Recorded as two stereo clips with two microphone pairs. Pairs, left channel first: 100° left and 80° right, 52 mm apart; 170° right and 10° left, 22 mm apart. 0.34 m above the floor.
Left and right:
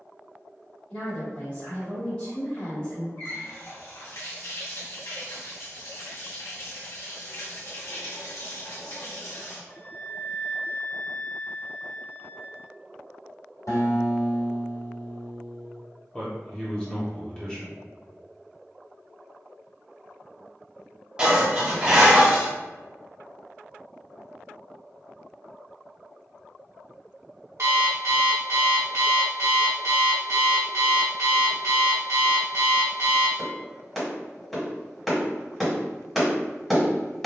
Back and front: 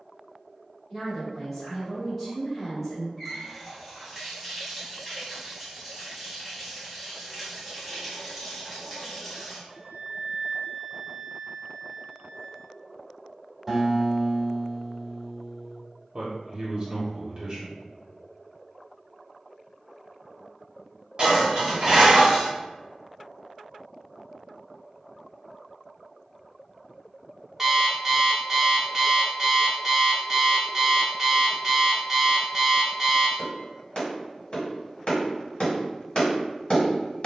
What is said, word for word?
In either place, I have only two hands and... But he was no politician.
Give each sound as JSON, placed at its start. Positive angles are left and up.
{"t": 0.9, "sound": "a woman speaking", "azimuth_deg": 85, "distance_m": 1.5}
{"t": 3.2, "sound": "a running tap", "azimuth_deg": 95, "distance_m": 1.5}
{"t": 9.7, "sound": "a flute", "azimuth_deg": 85, "distance_m": 0.7}
{"t": 13.7, "sound": "a guitar", "azimuth_deg": 95, "distance_m": 1.7}
{"t": 16.1, "sound": "a man speaking", "azimuth_deg": 35, "distance_m": 1.1}
{"t": 21.2, "sound": "dishes clattering", "azimuth_deg": -10, "distance_m": 1.2}
{"t": 27.6, "sound": "an alarm clock", "azimuth_deg": -60, "distance_m": 1.0}
{"t": 33.4, "sound": "a clap", "azimuth_deg": 180, "distance_m": 1.5}